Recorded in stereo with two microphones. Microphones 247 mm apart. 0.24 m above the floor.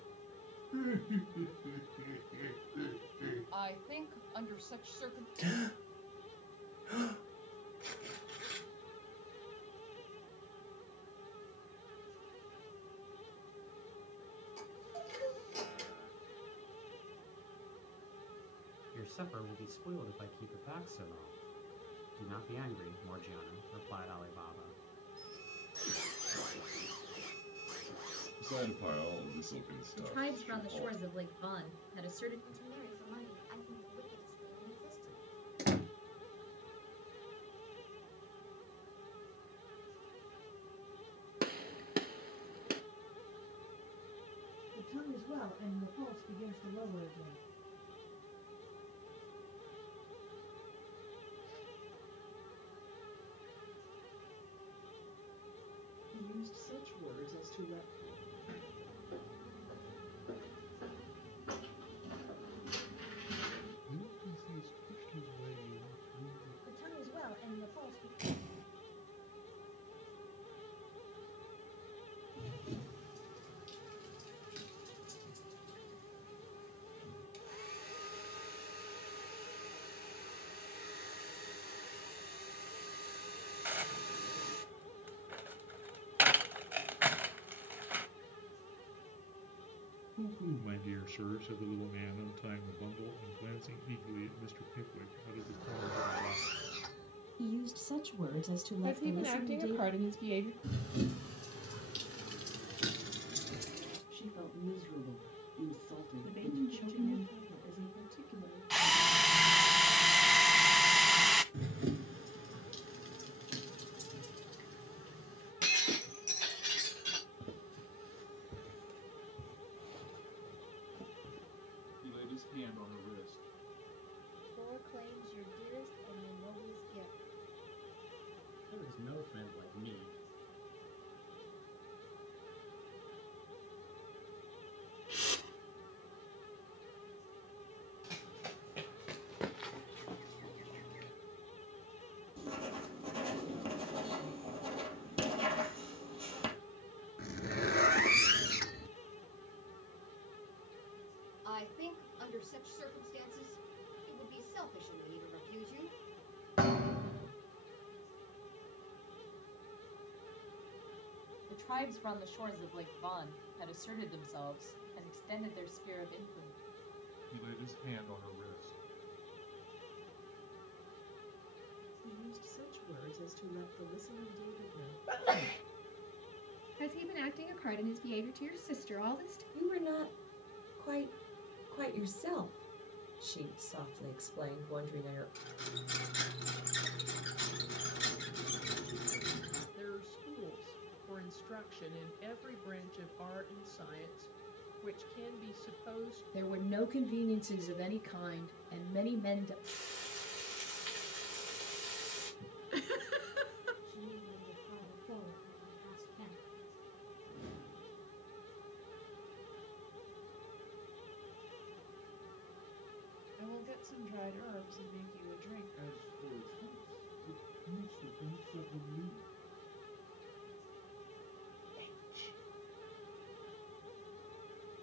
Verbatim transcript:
I think under such circumstances... Your supper will be spoiled if I keep it back so long. Do not be angry, Morgiana, replied Ali Baba. Beside a pile of the silken stuff. The tribes around the shores of Lake Van had asserted to marry for money. I think the wickedest thing in existence. The tongue is well, and the pulse begins to lower again. He used such words as to let... Ulysses pushed his way in through the... The tongue is well, and the pulse... Welcome, my dear sir, said the little man, untying the bundle and glancing eagerly at Mister Pickwick out of the corner of his eye. He used such words as to let... Has he been acting a part in his behavior? She felt miserable, insulted, the baby and choking him is a particularly... His hand on her wrist. Thor claims your dearest and your noblest gift. There is no friend like me. I think, under such circumstances, it would be selfish in me to refuse you. The tribes around the shores of Lake Van had asserted themselves and extended their sphere of influence. He laid his hand on her wrist. He used such words as to let the listening David know. Has he been acting a part in his behavior to your sister all this time? You were not quite... quite yourself, she softly explained, wondering at her... There are schools for instruction in every branch of art and science, which can be supposed... There were no conveniences of any kind, and many men... D- she leaned a little farther forward, looking past Kent. I will get some dried herbs and make you a drink. As for its taste, it must have been second-rate.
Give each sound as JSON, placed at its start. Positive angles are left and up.
{"t": 0.7, "sound": "laughter", "side_deg": -20, "distance_m": 3.5}
{"t": 3.5, "sound": "a woman speaking", "side_deg": -20, "distance_m": 1.4}
{"t": 5.3, "sound": "a gasp", "side_deg": -35, "distance_m": 5.0}
{"t": 7.8, "sound": "tearing paper", "side_deg": -50, "distance_m": 2.5}
{"t": 14.6, "sound": "a chime", "side_deg": -30, "distance_m": 3.5}
{"t": 18.9, "sound": "a man speaking", "side_deg": -10, "distance_m": 2.5}
{"t": 25.2, "sound": "a squeak", "side_deg": -65, "distance_m": 4.5}
{"t": 28.4, "sound": "a man speaking", "side_deg": -55, "distance_m": 2.5}
{"t": 30.0, "sound": "a woman speaking", "side_deg": -55, "distance_m": 3.5}
{"t": 32.5, "sound": "a woman speaking", "side_deg": -15, "distance_m": 3.0}
{"t": 35.6, "sound": "a door slam", "side_deg": -45, "distance_m": 1.2}
{"t": 41.4, "sound": "a gunshot", "side_deg": -40, "distance_m": 0.8}
{"t": 44.8, "sound": "a woman speaking", "side_deg": -30, "distance_m": 5.5}
{"t": 51.4, "sound": "a whoosh", "side_deg": -40, "distance_m": 8.5}
{"t": 56.1, "sound": "a woman speaking", "side_deg": -55, "distance_m": 4.5}
{"t": 58.0, "sound": "footsteps", "side_deg": -60, "distance_m": 5.5}
{"t": 63.9, "sound": "a man speaking", "side_deg": 45, "distance_m": 1.8}
{"t": 66.7, "sound": "a woman speaking", "side_deg": 25, "distance_m": 1.5}
{"t": 68.2, "sound": "a camera shutter", "side_deg": -35, "distance_m": 0.9}
{"t": 72.3, "sound": "running footsteps", "side_deg": -25, "distance_m": 2.5}
{"t": 77.3, "sound": "a hair dryer", "side_deg": 45, "distance_m": 1.0}
{"t": 83.7, "sound": "dishes clattering", "side_deg": -10, "distance_m": 0.6}
{"t": 90.2, "sound": "a man speaking", "side_deg": -50, "distance_m": 1.6}
{"t": 95.4, "sound": "a zipper", "side_deg": -50, "distance_m": 7.5}
{"t": 97.4, "sound": "a woman speaking", "side_deg": -20, "distance_m": 1.8}
{"t": 98.8, "sound": "a woman speaking", "side_deg": -25, "distance_m": 1.1}
{"t": 100.6, "sound": "running footsteps", "side_deg": -75, "distance_m": 4.0}
{"t": 104.1, "sound": "a woman speaking", "side_deg": -35, "distance_m": 3.5}
{"t": 106.2, "sound": "a woman speaking", "side_deg": -40, "distance_m": 3.0}
{"t": 108.7, "sound": "a drill", "side_deg": 0, "distance_m": 0.7}
{"t": 111.5, "sound": "running footsteps", "side_deg": -55, "distance_m": 0.9}
{"t": 115.6, "sound": "breaking glass", "side_deg": -35, "distance_m": 6.0}
{"t": 117.4, "sound": "footsteps", "side_deg": -60, "distance_m": 0.6}
{"t": 122.0, "sound": "a man speaking", "side_deg": -35, "distance_m": 8.0}
{"t": 124.6, "sound": "a woman speaking", "side_deg": -25, "distance_m": 1.2}
{"t": 128.7, "sound": "a man speaking", "side_deg": -65, "distance_m": 3.0}
{"t": 135.1, "sound": "a whoosh", "side_deg": 75, "distance_m": 1.9}
{"t": 138.0, "sound": "running footsteps", "side_deg": -15, "distance_m": 2.5}
{"t": 142.4, "sound": "writing", "side_deg": -25, "distance_m": 1.9}
{"t": 147.2, "sound": "a zipper", "side_deg": 40, "distance_m": 1.1}
{"t": 151.4, "sound": "a woman speaking", "side_deg": -55, "distance_m": 5.5}
{"t": 156.6, "sound": "a thud", "side_deg": -40, "distance_m": 7.0}
{"t": 161.5, "sound": "a woman speaking", "side_deg": 15, "distance_m": 2.0}
{"t": 167.3, "sound": "a man speaking", "side_deg": -10, "distance_m": 1.5}
{"t": 172.0, "sound": "a woman speaking", "side_deg": -60, "distance_m": 2.5}
{"t": 175.1, "sound": "a sneeze", "side_deg": 20, "distance_m": 1.3}
{"t": 176.8, "sound": "a woman speaking", "side_deg": 40, "distance_m": 1.7}
{"t": 179.5, "sound": "a woman speaking", "side_deg": -20, "distance_m": 3.0}
{"t": 185.3, "sound": "cutlery clinking", "side_deg": 55, "distance_m": 1.3}
{"t": 189.8, "sound": "a woman speaking", "side_deg": 0, "distance_m": 1.0}
{"t": 196.3, "sound": "a woman speaking", "side_deg": 40, "distance_m": 1.5}
{"t": 199.6, "sound": "frying", "side_deg": -55, "distance_m": 6.0}
{"t": 202.4, "sound": "a giggle", "side_deg": -65, "distance_m": 1.0}
{"t": 203.8, "sound": "a woman speaking", "side_deg": -60, "distance_m": 3.5}
{"t": 207.2, "sound": "a whoosh", "side_deg": -50, "distance_m": 7.0}
{"t": 213.4, "sound": "a woman speaking", "side_deg": -35, "distance_m": 1.5}
{"t": 215.8, "sound": "a man speaking", "side_deg": -50, "distance_m": 3.5}
{"t": 221.8, "sound": "whispering", "side_deg": -10, "distance_m": 0.9}